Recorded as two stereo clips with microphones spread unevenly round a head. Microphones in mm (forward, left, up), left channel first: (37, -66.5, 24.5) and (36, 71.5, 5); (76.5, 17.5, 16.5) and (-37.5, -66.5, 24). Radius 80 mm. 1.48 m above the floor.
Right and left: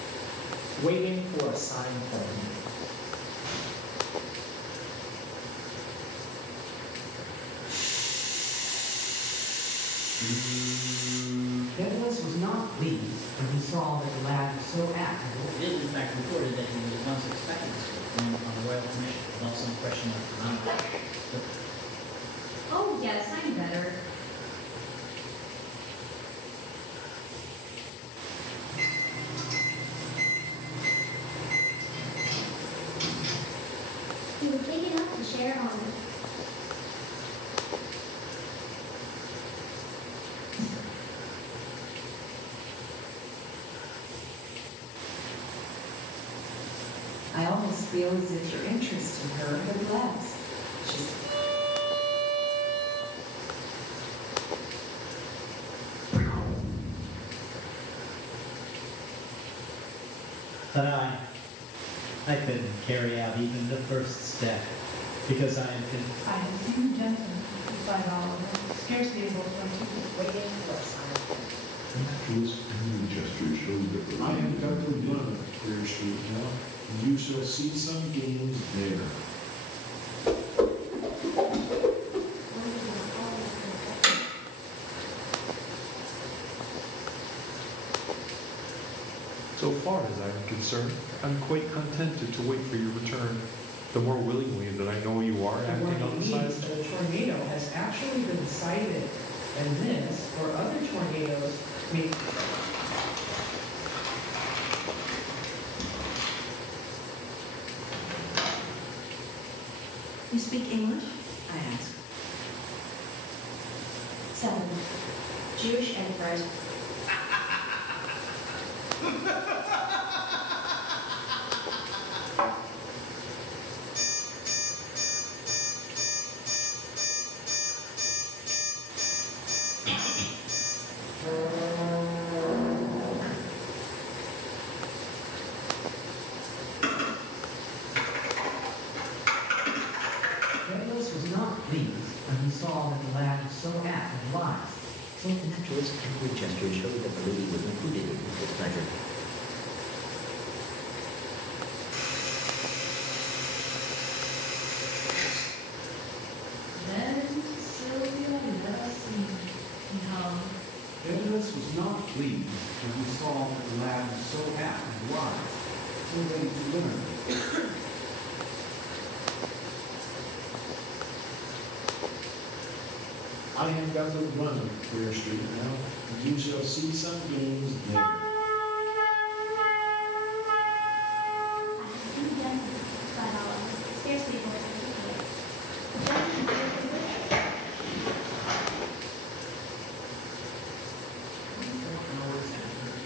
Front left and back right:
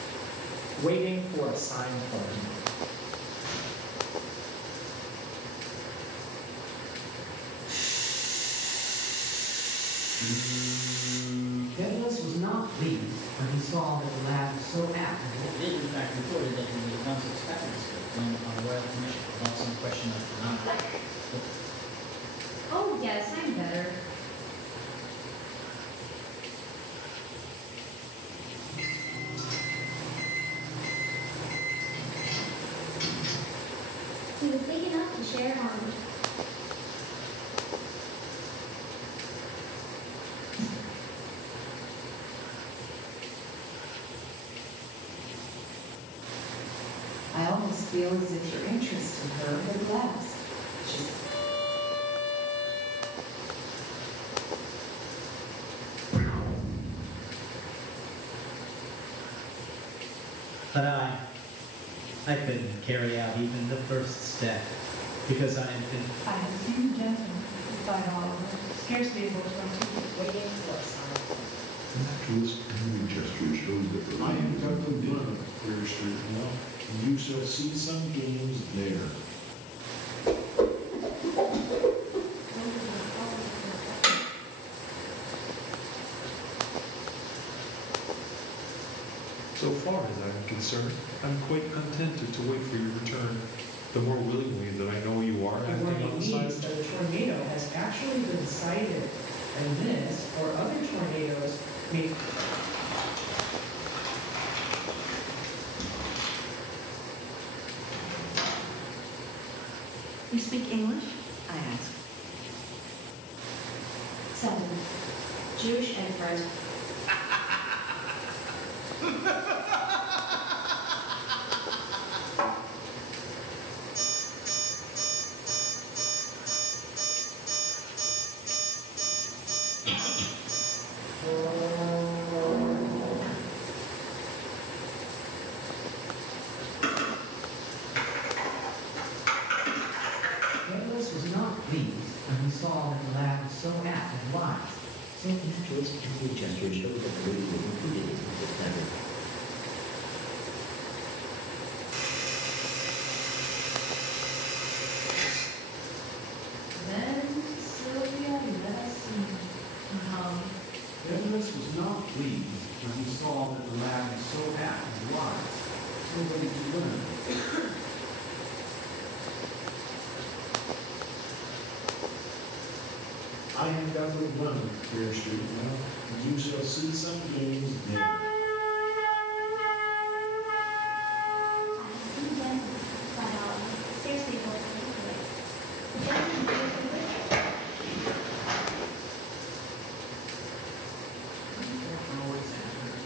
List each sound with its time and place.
0.8 s a man speaking: 40° right, 0.6 m
3.4 s a gunshot: 70° left, 1.8 m
7.7 s a running tap: 165° right, 1.7 m
10.2 s singing: 175° left, 0.8 m
11.8 s a man speaking: 170° left, 1.2 m
15.6 s a man speaking: 125° left, 1.8 m
20.4 s a sneeze: 55° left, 1.1 m
22.7 s a woman speaking: 100° left, 1.0 m
28.6 s a microwave: 50° left, 0.9 m
34.4 s a woman speaking: 135° right, 1.0 m
40.6 s a snare drum: 135° left, 1.2 m
47.3 s a woman speaking: 135° left, 1.2 m
51.2 s a violin: 60° left, 0.5 m
56.1 s an explosion: 170° left, 0.9 m
60.7 s a man speaking: 140° right, 1.1 m
66.3 s a woman speaking: 130° left, 1.3 m
70.1 s a man speaking: 80° left, 1.3 m
71.9 s a man speaking: 150° right, 0.7 m
74.2 s a man speaking: 85° left, 1.2 m
80.3 s a whoosh: 15° right, 0.9 m
82.5 s a woman speaking: 105° left, 1.2 m
84.0 s hammering: 115° left, 1.9 m
89.6 s a man speaking: 15° left, 0.5 m
95.7 s a woman speaking: 175° left, 1.2 m
102.1 s crumpling: 30° right, 0.8 m
107.8 s a crack: 10° left, 0.7 m
110.3 s a woman speaking: 60° right, 0.8 m
114.3 s a woman speaking: 60° left, 1.7 m
117.1 s laughter: 125° right, 0.6 m
122.4 s a thud: 60° left, 1.3 m
124.0 s an alarm clock: 110° left, 1.7 m
129.8 s a cough: 90° left, 2.0 m
131.2 s a squeak: 165° left, 0.6 m
136.8 s typing on a keyboard: 70° left, 1.3 m
140.7 s a man speaking: 175° left, 1.3 m
145.4 s a man speaking: 5° right, 0.7 m
151.9 s a buzzer: 110° right, 0.8 m
156.8 s a woman speaking: 120° left, 1.4 m
161.0 s a man speaking: 55° left, 1.1 m
167.3 s a cough: 80° left, 0.5 m
173.5 s a man speaking: 55° left, 1.8 m
177.9 s a flute: 55° left, 0.9 m
181.8 s a woman speaking: 140° left, 0.8 m
186.0 s running footsteps: 165° right, 1.9 m; by 188.8 s 25° right, 1.6 m
191.5 s a man speaking: 140° left, 1.5 m